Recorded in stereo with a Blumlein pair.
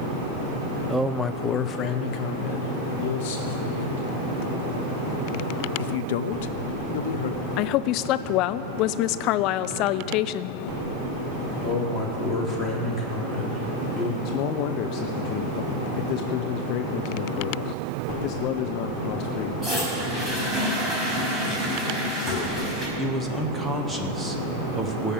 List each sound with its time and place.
0.9 s a man speaking: 10° right, 0.6 m; by 4.1 s 60° left, 2 m
5.8 s a man speaking: 55° left, 0.8 m
7.6 s a woman speaking: 40° left, 0.5 m
11.6 s a man speaking: straight ahead, 3.5 m
14.2 s a man speaking: 40° left, 0.8 m
19.6 s a toilet flushing: 10° right, 4.5 m
23.0 s a man speaking: 10° right, 1.6 m